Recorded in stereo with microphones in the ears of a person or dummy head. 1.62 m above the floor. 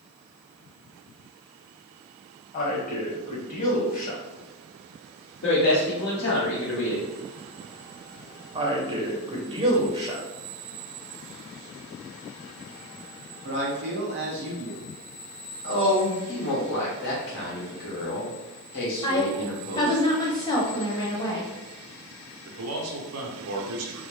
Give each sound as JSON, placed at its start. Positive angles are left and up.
{"t": 2.5, "sound": "a man speaking", "side_deg": 45, "distance_m": 1.4}
{"t": 5.4, "sound": "a man speaking", "side_deg": 85, "distance_m": 1.4}
{"t": 8.6, "sound": "a man speaking", "side_deg": -25, "distance_m": 0.6}
{"t": 13.4, "sound": "a man speaking", "side_deg": -60, "distance_m": 1.0}
{"t": 15.6, "sound": "a woman speaking", "side_deg": 75, "distance_m": 1.5}
{"t": 19.0, "sound": "a woman speaking", "side_deg": 25, "distance_m": 0.9}
{"t": 22.4, "sound": "a man speaking", "side_deg": -85, "distance_m": 0.9}